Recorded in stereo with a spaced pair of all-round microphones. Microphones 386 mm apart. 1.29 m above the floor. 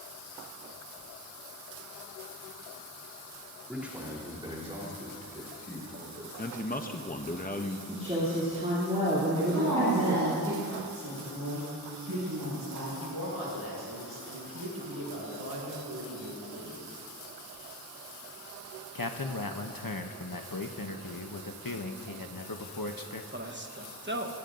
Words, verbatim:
Richmond has been exhausted to get people. And he must have wondered how you could chose his time well when he was Captain Rattlin turned from that brief interview with a feeling he had never before experienced.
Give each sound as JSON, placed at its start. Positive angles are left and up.
{"t": 3.7, "sound": "a man speaking", "side_deg": 0, "distance_m": 3.0}
{"t": 6.4, "sound": "a man speaking", "side_deg": 20, "distance_m": 0.6}
{"t": 7.9, "sound": "a woman speaking", "side_deg": -15, "distance_m": 3.0}
{"t": 9.5, "sound": "a woman speaking", "side_deg": -65, "distance_m": 6.5}
{"t": 13.0, "sound": "a woman speaking", "side_deg": -75, "distance_m": 4.5}
{"t": 18.9, "sound": "a man speaking", "side_deg": 60, "distance_m": 0.8}
{"t": 23.3, "sound": "a man speaking", "side_deg": -30, "distance_m": 1.1}